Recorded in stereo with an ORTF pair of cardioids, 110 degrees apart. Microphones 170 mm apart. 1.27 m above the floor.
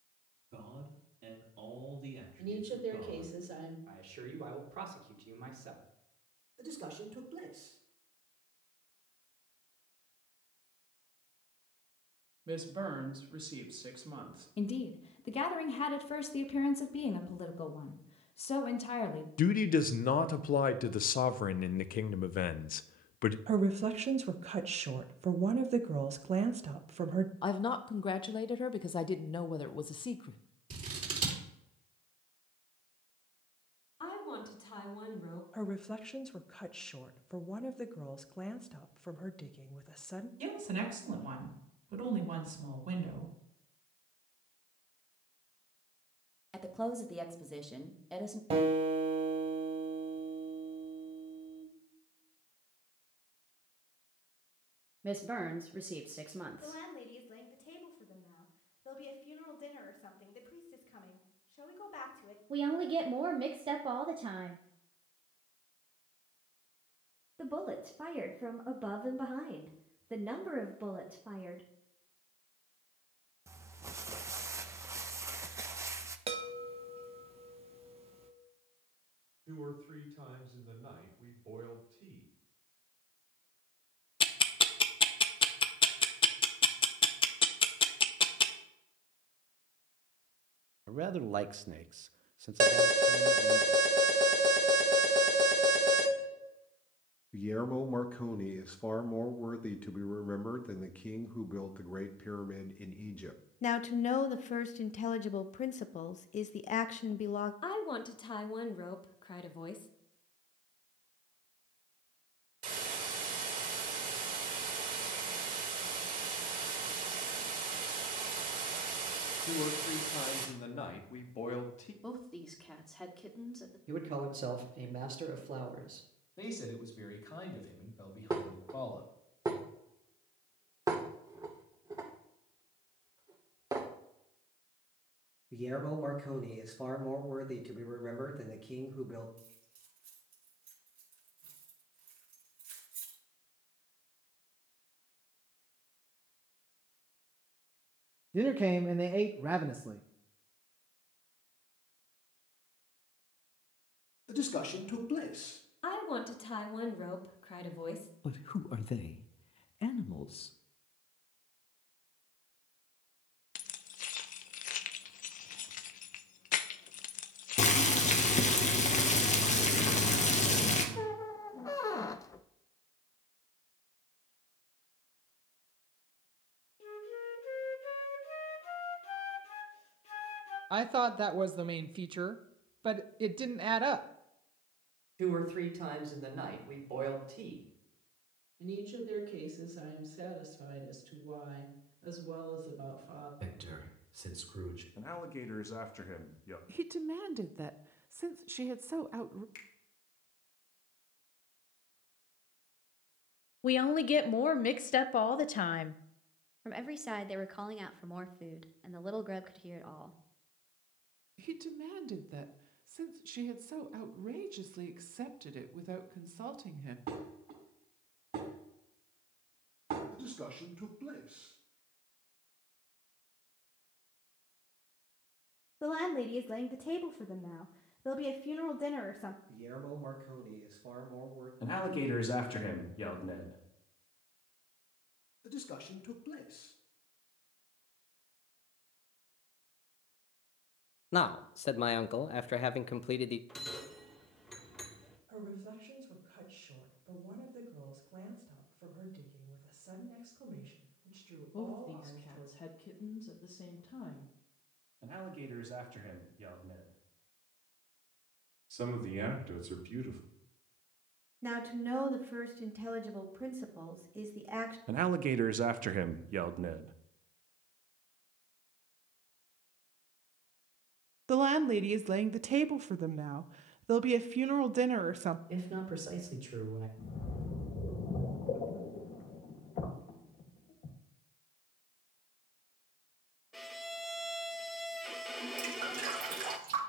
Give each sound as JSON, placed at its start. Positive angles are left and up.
{"t": 0.5, "sound": "a man speaking", "azimuth_deg": -65, "distance_m": 4.0}
{"t": 2.4, "sound": "a woman speaking", "azimuth_deg": -65, "distance_m": 4.5}
{"t": 3.9, "sound": "a man speaking", "azimuth_deg": -65, "distance_m": 3.5}
{"t": 6.6, "sound": "a man speaking", "azimuth_deg": -50, "distance_m": 3.5}
{"t": 12.5, "sound": "a woman speaking", "azimuth_deg": -30, "distance_m": 2.5}
{"t": 14.6, "sound": "a woman speaking", "azimuth_deg": 35, "distance_m": 1.4}
{"t": 19.4, "sound": "a man speaking", "azimuth_deg": 60, "distance_m": 0.6}
{"t": 23.5, "sound": "a woman speaking", "azimuth_deg": -40, "distance_m": 0.9}
{"t": 27.4, "sound": "a woman speaking", "azimuth_deg": 30, "distance_m": 0.8}
{"t": 30.7, "sound": "scissors", "azimuth_deg": -50, "distance_m": 3.0}
{"t": 34.0, "sound": "a woman speaking", "azimuth_deg": 30, "distance_m": 3.5}
{"t": 35.5, "sound": "a woman speaking", "azimuth_deg": 5, "distance_m": 1.0}
{"t": 40.4, "sound": "a woman speaking", "azimuth_deg": -55, "distance_m": 4.0}
{"t": 46.5, "sound": "a woman speaking", "azimuth_deg": 0, "distance_m": 1.4}
{"t": 48.5, "sound": "a guitar", "azimuth_deg": -40, "distance_m": 3.0}
{"t": 55.0, "sound": "a woman speaking", "azimuth_deg": -10, "distance_m": 1.0}
{"t": 56.6, "sound": "a woman speaking", "azimuth_deg": 45, "distance_m": 2.5}
{"t": 62.5, "sound": "a woman speaking", "azimuth_deg": -30, "distance_m": 0.8}
{"t": 67.4, "sound": "a woman speaking", "azimuth_deg": -10, "distance_m": 1.2}
{"t": 73.5, "sound": "crumpling", "azimuth_deg": -15, "distance_m": 0.7}
{"t": 76.3, "sound": "a chime", "azimuth_deg": -35, "distance_m": 1.1}
{"t": 79.5, "sound": "a man speaking", "azimuth_deg": -45, "distance_m": 3.5}
{"t": 84.2, "sound": "ticking", "azimuth_deg": 30, "distance_m": 0.7}
{"t": 90.9, "sound": "a man speaking", "azimuth_deg": -45, "distance_m": 0.6}
{"t": 92.6, "sound": "an alarm", "azimuth_deg": -50, "distance_m": 2.5}
{"t": 97.3, "sound": "a man speaking", "azimuth_deg": 10, "distance_m": 0.9}
{"t": 103.6, "sound": "a woman speaking", "azimuth_deg": 45, "distance_m": 0.8}
{"t": 107.6, "sound": "a woman speaking", "azimuth_deg": 30, "distance_m": 1.1}
{"t": 112.6, "sound": "a hiss", "azimuth_deg": -55, "distance_m": 3.5}
{"t": 119.5, "sound": "a man speaking", "azimuth_deg": 45, "distance_m": 1.8}
{"t": 122.0, "sound": "a woman speaking", "azimuth_deg": 5, "distance_m": 2.5}
{"t": 123.9, "sound": "a man speaking", "azimuth_deg": -50, "distance_m": 2.5}
{"t": 126.4, "sound": "a man speaking", "azimuth_deg": 20, "distance_m": 3.0}
{"t": 128.3, "sound": "dishes clattering", "azimuth_deg": -25, "distance_m": 2.0}
{"t": 135.5, "sound": "a man speaking", "azimuth_deg": 0, "distance_m": 1.7}
{"t": 139.4, "sound": "keys jangling", "azimuth_deg": -65, "distance_m": 5.0}
{"t": 148.3, "sound": "a man speaking", "azimuth_deg": -10, "distance_m": 0.6}
{"t": 154.3, "sound": "a man speaking", "azimuth_deg": 45, "distance_m": 2.0}
{"t": 155.8, "sound": "a woman speaking", "azimuth_deg": 35, "distance_m": 1.8}
{"t": 158.2, "sound": "a man speaking", "azimuth_deg": 35, "distance_m": 0.7}
{"t": 163.6, "sound": "keys jangling", "azimuth_deg": 55, "distance_m": 0.6}
{"t": 167.6, "sound": "boiling", "azimuth_deg": 45, "distance_m": 1.0}
{"t": 170.9, "sound": "a squeak", "azimuth_deg": 20, "distance_m": 0.5}
{"t": 176.8, "sound": "a flute", "azimuth_deg": 40, "distance_m": 1.6}
{"t": 180.7, "sound": "a woman speaking", "azimuth_deg": -30, "distance_m": 0.6}
{"t": 185.2, "sound": "a man speaking", "azimuth_deg": -65, "distance_m": 3.5}
{"t": 188.6, "sound": "a woman speaking", "azimuth_deg": -70, "distance_m": 5.0}
{"t": 193.4, "sound": "a man speaking", "azimuth_deg": -40, "distance_m": 3.0}
{"t": 194.9, "sound": "a man speaking", "azimuth_deg": 15, "distance_m": 1.3}
{"t": 196.7, "sound": "a woman speaking", "azimuth_deg": -15, "distance_m": 0.6}
{"t": 199.6, "sound": "a finger snap", "azimuth_deg": 55, "distance_m": 1.6}
{"t": 203.6, "sound": "a woman speaking", "azimuth_deg": 50, "distance_m": 0.5}
{"t": 206.7, "sound": "a woman speaking", "azimuth_deg": -5, "distance_m": 0.9}
{"t": 211.4, "sound": "a woman speaking", "azimuth_deg": -55, "distance_m": 1.1}
{"t": 217.1, "sound": "dishes clattering", "azimuth_deg": -70, "distance_m": 5.5}
{"t": 220.1, "sound": "a man speaking", "azimuth_deg": -10, "distance_m": 2.0}
{"t": 225.8, "sound": "a woman speaking", "azimuth_deg": 10, "distance_m": 1.0}
{"t": 229.5, "sound": "a man speaking", "azimuth_deg": -70, "distance_m": 1.7}
{"t": 231.6, "sound": "a man speaking", "azimuth_deg": 35, "distance_m": 2.5}
{"t": 235.4, "sound": "a man speaking", "azimuth_deg": 60, "distance_m": 1.6}
{"t": 241.1, "sound": "a man speaking", "azimuth_deg": 40, "distance_m": 0.5}
{"t": 243.5, "sound": "a bell", "azimuth_deg": 0, "distance_m": 2.5}
{"t": 245.3, "sound": "a woman speaking", "azimuth_deg": -70, "distance_m": 4.5}
{"t": 251.5, "sound": "a woman speaking", "azimuth_deg": 40, "distance_m": 1.8}
{"t": 255.0, "sound": "a man speaking", "azimuth_deg": -45, "distance_m": 3.0}
{"t": 258.7, "sound": "a man speaking", "azimuth_deg": -60, "distance_m": 3.5}
{"t": 261.4, "sound": "a woman speaking", "azimuth_deg": -15, "distance_m": 2.0}
{"t": 264.9, "sound": "a man speaking", "azimuth_deg": -55, "distance_m": 0.7}
{"t": 271.3, "sound": "a woman speaking", "azimuth_deg": -45, "distance_m": 0.5}
{"t": 275.5, "sound": "a man speaking", "azimuth_deg": -50, "distance_m": 3.5}
{"t": 277.0, "sound": "a splash", "azimuth_deg": 65, "distance_m": 2.0}
{"t": 283.5, "sound": "a violin", "azimuth_deg": 0, "distance_m": 0.9}
{"t": 285.6, "sound": "dripping", "azimuth_deg": -65, "distance_m": 5.0}